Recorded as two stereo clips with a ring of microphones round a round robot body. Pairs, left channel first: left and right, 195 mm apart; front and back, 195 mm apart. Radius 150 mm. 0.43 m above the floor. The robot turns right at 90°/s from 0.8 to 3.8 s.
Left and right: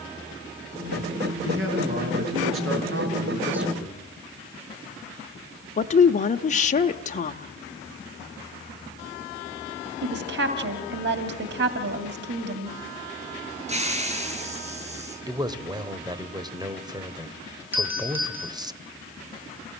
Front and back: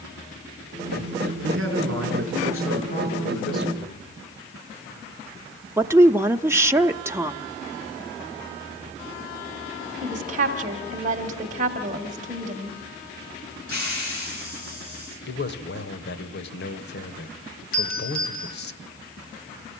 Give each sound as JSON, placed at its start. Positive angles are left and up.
{"t": 1.4, "sound": "a man speaking", "azimuth_deg": 160, "distance_m": 5.5}
{"t": 5.8, "sound": "a woman speaking", "azimuth_deg": 110, "distance_m": 1.0}
{"t": 10.0, "sound": "a woman speaking", "azimuth_deg": -125, "distance_m": 2.5}
{"t": 13.7, "sound": "a hiss", "azimuth_deg": -35, "distance_m": 8.0}
{"t": 15.3, "sound": "a man speaking", "azimuth_deg": -20, "distance_m": 2.0}
{"t": 17.7, "sound": "a doorbell", "azimuth_deg": -10, "distance_m": 9.5}